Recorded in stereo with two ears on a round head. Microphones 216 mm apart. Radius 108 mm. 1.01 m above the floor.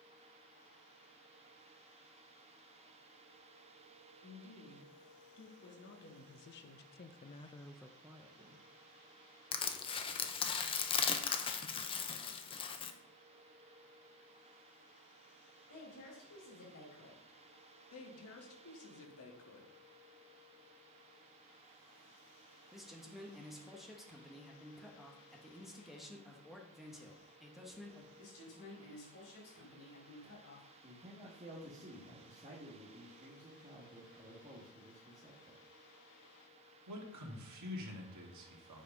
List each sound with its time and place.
4.2 s a woman speaking: 50° left (ahead or behind), 2.5 m; by 8.7 s 30° right (ahead or behind), 0.9 m
9.5 s crushing: 20° left (ahead or behind), 0.7 m
15.7 s a woman speaking: 65° left (ahead or behind), 3.5 m
17.9 s a woman speaking: 60° left (ahead or behind), 1.8 m
22.7 s a man speaking: centre (ahead or behind), 1.3 m
28.2 s a man speaking: 60° left (ahead or behind), 4.5 m
30.8 s a man speaking: 30° right (ahead or behind), 1.5 m
36.9 s a man speaking: 85° right, 1.9 m